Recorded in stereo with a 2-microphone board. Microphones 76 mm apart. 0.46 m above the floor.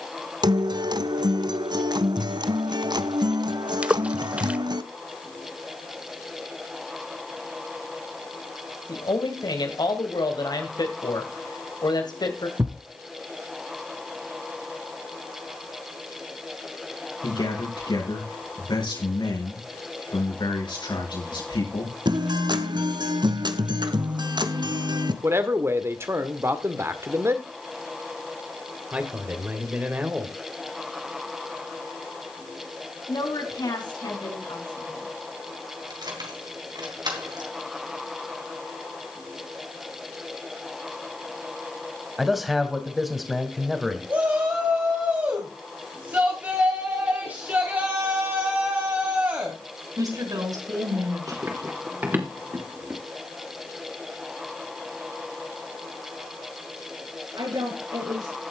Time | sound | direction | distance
0.4 | a guitar | 70° right (ahead or behind) | 0.6 m
3.8 | a splash | 15° right (ahead or behind) | 0.6 m
8.9 | a man speaking | 60° left (ahead or behind) | 2.5 m
12.6 | a thud | 35° right (ahead or behind) | 1.3 m
17.2 | a man speaking | 80° left | 6.5 m
22.1 | a guitar | 75° right (ahead or behind) | 1.1 m
25.2 | a man speaking | 35° right (ahead or behind) | 1.6 m
28.9 | a man speaking | 20° right (ahead or behind) | 2 m
33.1 | a woman speaking | 65° left (ahead or behind) | 4.5 m
35.9 | keys jangling | 65° right (ahead or behind) | 3 m
42.2 | a man speaking | centre (ahead or behind) | 2.5 m
44.1 | a shout | 25° right (ahead or behind) | 3 m
50.0 | a woman speaking | 50° right (ahead or behind) | 5.5 m
51.3 | running footsteps | 35° right (ahead or behind) | 3 m
57.4 | a woman speaking | 80° right | 7.5 m